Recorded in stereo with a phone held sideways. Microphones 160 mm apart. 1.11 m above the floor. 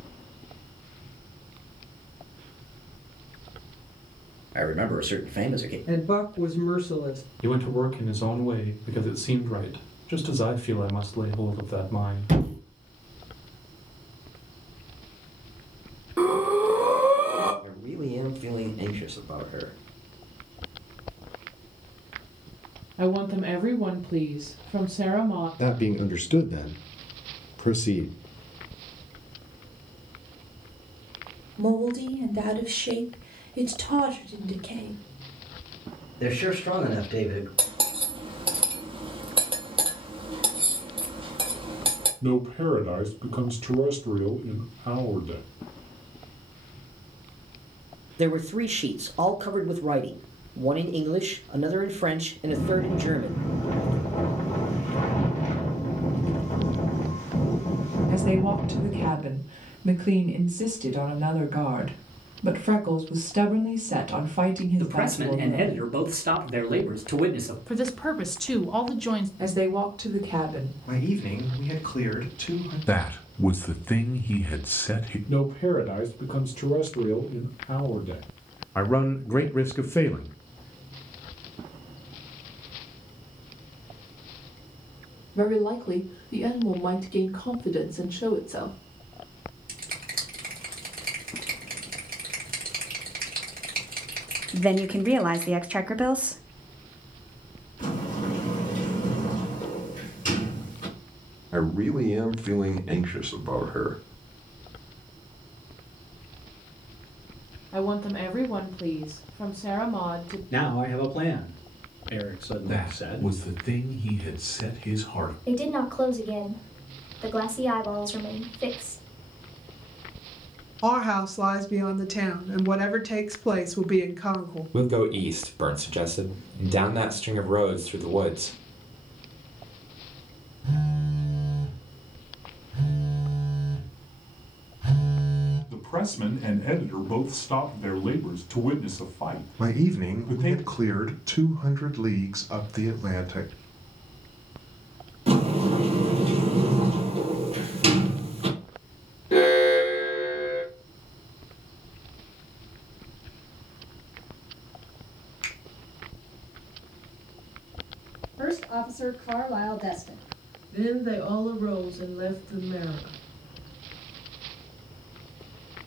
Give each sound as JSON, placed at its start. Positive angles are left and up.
{"t": 4.5, "sound": "a man speaking", "side_deg": -65, "distance_m": 0.9}
{"t": 5.9, "sound": "a woman speaking", "side_deg": 70, "distance_m": 0.8}
{"t": 7.4, "sound": "a man speaking", "side_deg": 40, "distance_m": 1.6}
{"t": 12.3, "sound": "a thud", "side_deg": -50, "distance_m": 1.3}
{"t": 16.2, "sound": "breathing", "side_deg": -10, "distance_m": 0.7}
{"t": 17.6, "sound": "a man speaking", "side_deg": -40, "distance_m": 0.9}
{"t": 23.0, "sound": "a woman speaking", "side_deg": -60, "distance_m": 0.7}
{"t": 25.6, "sound": "a man speaking", "side_deg": 50, "distance_m": 0.6}
{"t": 31.6, "sound": "a woman speaking", "side_deg": -75, "distance_m": 1.4}
{"t": 36.2, "sound": "a man speaking", "side_deg": 70, "distance_m": 2.0}
{"t": 37.6, "sound": "cutlery clinking", "side_deg": -35, "distance_m": 0.6}
{"t": 42.2, "sound": "a man speaking", "side_deg": -40, "distance_m": 0.9}
{"t": 48.2, "sound": "a man speaking", "side_deg": -45, "distance_m": 0.7}
{"t": 52.5, "sound": "snoring", "side_deg": 45, "distance_m": 1.5}
{"t": 58.1, "sound": "a woman speaking", "side_deg": -55, "distance_m": 1.2}
{"t": 64.8, "sound": "a man speaking", "side_deg": -70, "distance_m": 1.3}
{"t": 67.7, "sound": "a woman speaking", "side_deg": 0, "distance_m": 0.7}
{"t": 69.4, "sound": "a woman speaking", "side_deg": -25, "distance_m": 1.3}
{"t": 70.9, "sound": "a man speaking", "side_deg": 55, "distance_m": 1.6}
{"t": 72.9, "sound": "a man speaking", "side_deg": 15, "distance_m": 0.6}
{"t": 75.3, "sound": "a man speaking", "side_deg": 50, "distance_m": 0.9}
{"t": 78.8, "sound": "a man speaking", "side_deg": 15, "distance_m": 0.5}
{"t": 85.3, "sound": "a woman speaking", "side_deg": 70, "distance_m": 1.7}
{"t": 89.7, "sound": "a finger snap", "side_deg": -65, "distance_m": 1.5}
{"t": 94.5, "sound": "a woman speaking", "side_deg": -5, "distance_m": 0.6}
{"t": 97.8, "sound": "a sliding door", "side_deg": 55, "distance_m": 2.0}
{"t": 101.5, "sound": "a man speaking", "side_deg": -5, "distance_m": 1.0}
{"t": 107.7, "sound": "a woman speaking", "side_deg": 15, "distance_m": 0.7}
{"t": 110.5, "sound": "a man speaking", "side_deg": 75, "distance_m": 1.8}
{"t": 112.7, "sound": "a man speaking", "side_deg": 70, "distance_m": 1.7}
{"t": 115.5, "sound": "a woman speaking", "side_deg": 10, "distance_m": 1.1}
{"t": 120.8, "sound": "a woman speaking", "side_deg": 0, "distance_m": 0.8}
{"t": 124.7, "sound": "a man speaking", "side_deg": -40, "distance_m": 0.9}
{"t": 130.6, "sound": "a phone buzzing", "side_deg": -35, "distance_m": 1.8}
{"t": 135.7, "sound": "a man speaking", "side_deg": 30, "distance_m": 1.5}
{"t": 139.6, "sound": "a man speaking", "side_deg": -20, "distance_m": 0.8}
{"t": 145.3, "sound": "a sliding door", "side_deg": -40, "distance_m": 0.8}
{"t": 149.3, "sound": "an alarm", "side_deg": 45, "distance_m": 1.1}
{"t": 155.4, "sound": "a finger snap", "side_deg": 35, "distance_m": 0.9}
{"t": 158.4, "sound": "a woman speaking", "side_deg": 70, "distance_m": 2.0}
{"t": 160.7, "sound": "a woman speaking", "side_deg": -80, "distance_m": 1.7}